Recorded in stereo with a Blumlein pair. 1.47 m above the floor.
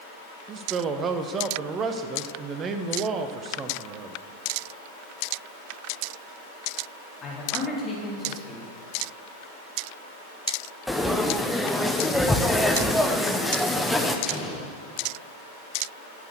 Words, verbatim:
This fellow held us up and arrested us in the name of the law for something or other. I have undertaken to speak.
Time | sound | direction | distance
0.5 | a man speaking | 25° right | 1.1 m
7.2 | a man speaking | 15° left | 4 m
10.9 | frying | 5° left | 0.9 m
14.3 | an explosion | 5° left | 3 m